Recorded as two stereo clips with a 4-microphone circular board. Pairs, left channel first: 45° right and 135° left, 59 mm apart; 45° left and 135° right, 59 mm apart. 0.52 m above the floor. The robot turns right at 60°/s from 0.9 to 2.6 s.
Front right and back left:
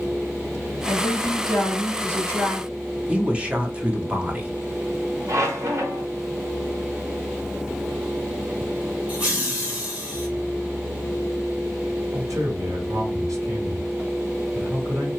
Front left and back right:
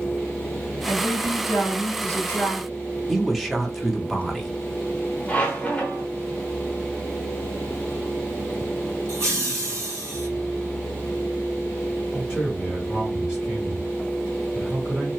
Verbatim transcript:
He was shot through the body. I'm terribly irate wrong, excuse me. But how could I?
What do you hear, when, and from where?
0.9 s a woman speaking: 10° left, 2 m; by 2.7 s 110° left, 2 m
3.1 s a man speaking: 140° left, 0.7 m
5.3 s a squeak: 115° left, 1.0 m
9.1 s laughter: 160° right, 1.7 m
12.1 s a man speaking: 140° left, 1.8 m